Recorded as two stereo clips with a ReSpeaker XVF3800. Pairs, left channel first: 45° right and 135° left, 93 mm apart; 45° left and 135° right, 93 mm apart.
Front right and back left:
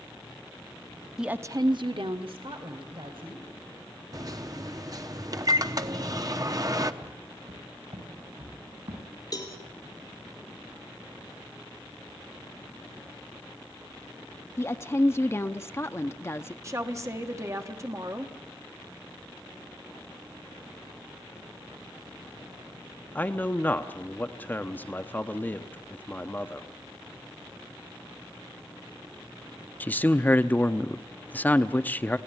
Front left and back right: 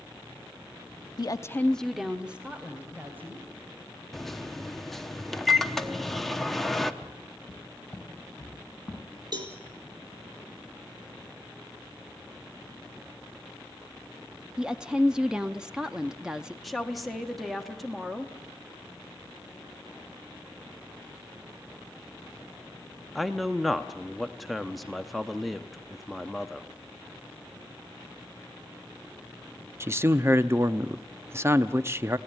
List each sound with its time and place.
1.2 s a woman speaking: 50° left, 0.8 m; by 3.5 s 155° left, 3 m
4.1 s a microwave: 130° left, 0.9 m
7.0 s footsteps: 125° left, 6.5 m; by 9.1 s 115° left, 7 m
9.3 s a cowbell: 95° right, 2.5 m
14.6 s a woman speaking: 60° right, 0.6 m
16.6 s a woman speaking: 135° left, 1.3 m
23.1 s a man speaking: 45° right, 0.7 m
29.8 s a man speaking: 100° right, 0.6 m